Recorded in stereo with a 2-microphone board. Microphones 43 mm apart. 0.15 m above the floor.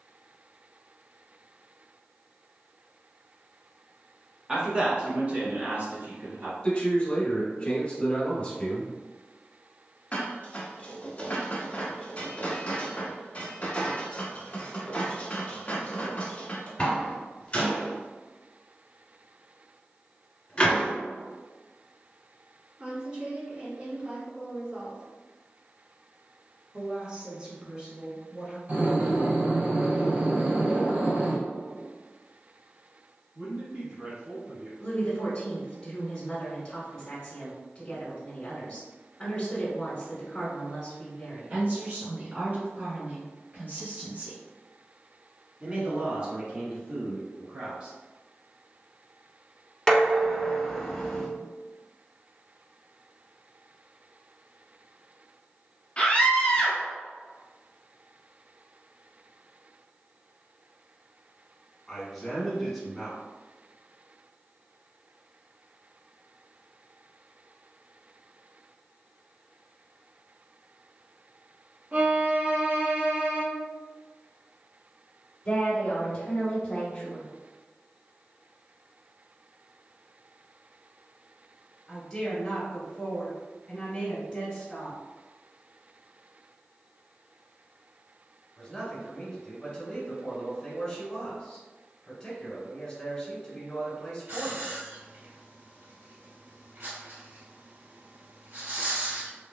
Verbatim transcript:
After that, he went to him and asked if he could have. Six years later, James stood out on the scale. Concentrated and implacable resolve. Alas, said Sir Percival, what Wouldn't it be dreadful for the Louis the Fourteenth, to whom his mother had taught this axiom, together with many others, understood at once that the cardinal must be very answers on the art of gardening, consistency. They made the laws when it came to food and crops. I examined its mouth. There they are internally playing truant. I dare not go forward, and I made a dead stop. There was nothing for me to do but to leave the poor little thing where she was, particularly as there seemed to be no other place for her.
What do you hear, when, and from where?
4.5 s a man speaking: 15° right (ahead or behind), 1.2 m; by 6.5 s 55° right (ahead or behind), 2 m
6.6 s a man speaking: 30° left (ahead or behind), 1.2 m
10.1 s dishes clattering: 35° left (ahead or behind), 0.8 m
16.8 s a door slam: 25° left (ahead or behind), 1.4 m
22.8 s a woman speaking: 20° right (ahead or behind), 1.3 m
26.7 s a woman speaking: 20° right (ahead or behind), 1.2 m
28.7 s breathing: 45° right (ahead or behind), 0.9 m
33.4 s a man speaking: 25° right (ahead or behind), 1.6 m
34.8 s a woman speaking: 15° left (ahead or behind), 1.2 m
41.5 s a woman speaking: 40° right (ahead or behind), 1.8 m
45.6 s a man speaking: 30° right (ahead or behind), 1.1 m
49.9 s dishes clattering: 5° left (ahead or behind), 1.0 m
56.0 s a scream: 25° left (ahead or behind), 1.5 m
61.9 s a man speaking: centre (ahead or behind), 1.1 m
71.9 s a violin: 40° right (ahead or behind), 1.2 m
75.5 s a woman speaking: 20° left (ahead or behind), 1.3 m
81.9 s a woman speaking: 10° left (ahead or behind), 1.3 m
88.6 s a man speaking: 20° left (ahead or behind), 1.3 m
94.3 s a hiss: 55° right (ahead or behind), 1.9 m